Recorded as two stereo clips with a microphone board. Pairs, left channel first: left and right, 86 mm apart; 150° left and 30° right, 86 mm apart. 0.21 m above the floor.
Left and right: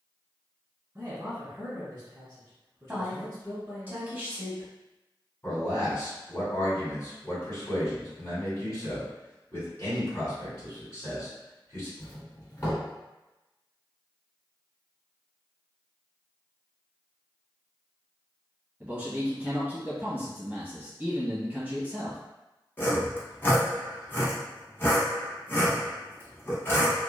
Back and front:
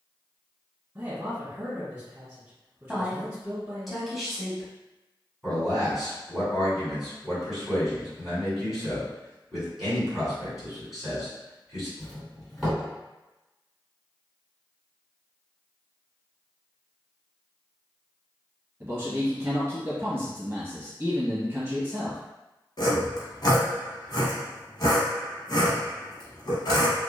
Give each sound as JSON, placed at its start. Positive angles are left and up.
{"t": 0.9, "sound": "a man speaking", "azimuth_deg": -65, "distance_m": 1.4}
{"t": 2.9, "sound": "a woman speaking", "azimuth_deg": -120, "distance_m": 1.0}
{"t": 5.4, "sound": "a man speaking", "azimuth_deg": 60, "distance_m": 1.7}
{"t": 12.0, "sound": "a doorbell", "azimuth_deg": 65, "distance_m": 1.9}
{"t": 18.8, "sound": "a man speaking", "azimuth_deg": -40, "distance_m": 1.0}
{"t": 22.8, "sound": "sawing", "azimuth_deg": 150, "distance_m": 0.8}